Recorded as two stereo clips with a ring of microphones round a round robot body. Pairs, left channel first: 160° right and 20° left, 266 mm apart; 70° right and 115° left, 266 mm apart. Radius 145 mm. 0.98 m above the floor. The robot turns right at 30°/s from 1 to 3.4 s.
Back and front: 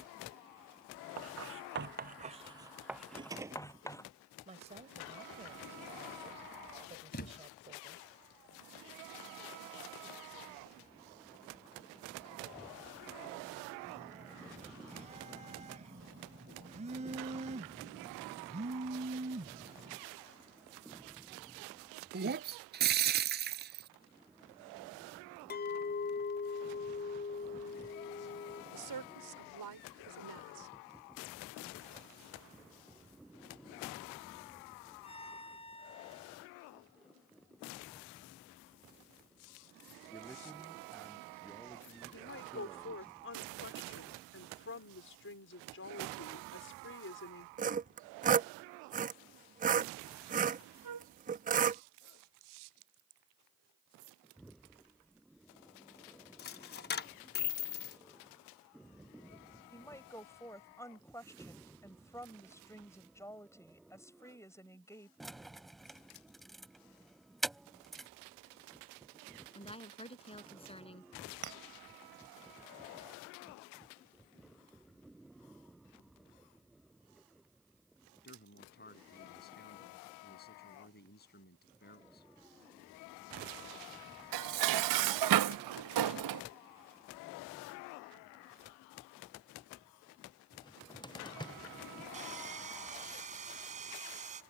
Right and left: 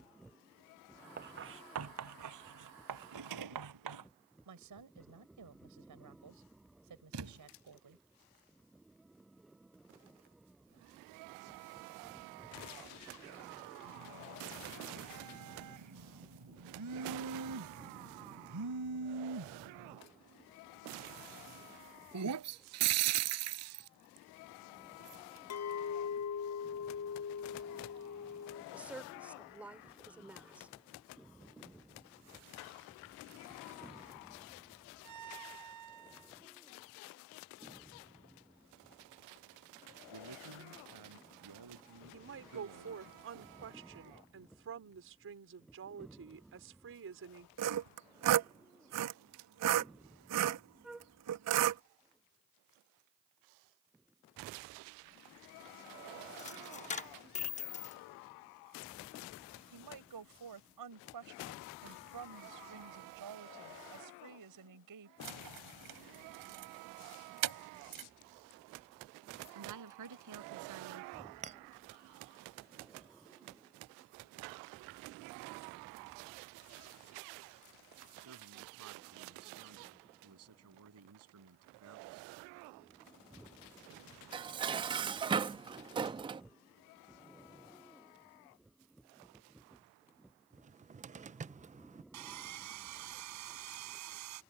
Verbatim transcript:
What? Service life is announced. He might go forth unquestioned and from the strings of jollity as free as any. Forth unquestioned and from the strings of jollity as free as any gape. And I have heard a tale concerning certainly part of being astounding and is such a worthy instrument to bear.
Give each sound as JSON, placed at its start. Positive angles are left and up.
{"t": 1.2, "sound": "writing", "azimuth_deg": 55}
{"t": 3.1, "sound": "a rattle", "azimuth_deg": 95}
{"t": 4.5, "sound": "a woman speaking", "azimuth_deg": 90}
{"t": 7.1, "sound": "a thud", "azimuth_deg": 145}
{"t": 13.8, "sound": "a phone buzzing", "azimuth_deg": 90}
{"t": 22.1, "sound": "breaking glass", "azimuth_deg": 80}
{"t": 25.5, "sound": "a clink", "azimuth_deg": -100}
{"t": 28.7, "sound": "a woman speaking", "azimuth_deg": 25}
{"t": 35.0, "sound": "a violin", "azimuth_deg": 135}
{"t": 40.1, "sound": "a man speaking", "azimuth_deg": 120}
{"t": 42.1, "sound": "a woman speaking", "azimuth_deg": 155}
{"t": 47.6, "sound": "sawing", "azimuth_deg": 85}
{"t": 50.8, "sound": "a flute", "azimuth_deg": 25}
{"t": 56.4, "sound": "a dropped coin", "azimuth_deg": -120}
{"t": 59.7, "sound": "a woman speaking", "azimuth_deg": 125}
{"t": 65.2, "sound": "keys jangling", "azimuth_deg": 115}
{"t": 69.5, "sound": "a woman speaking", "azimuth_deg": 135}
{"t": 71.4, "sound": "a clink", "azimuth_deg": 45}
{"t": 78.2, "sound": "a man speaking", "azimuth_deg": 145}
{"t": 84.3, "sound": "dishes clattering", "azimuth_deg": 40}
{"t": 90.5, "sound": "a cupboard door", "azimuth_deg": 145}
{"t": 92.1, "sound": "sawing", "azimuth_deg": 90}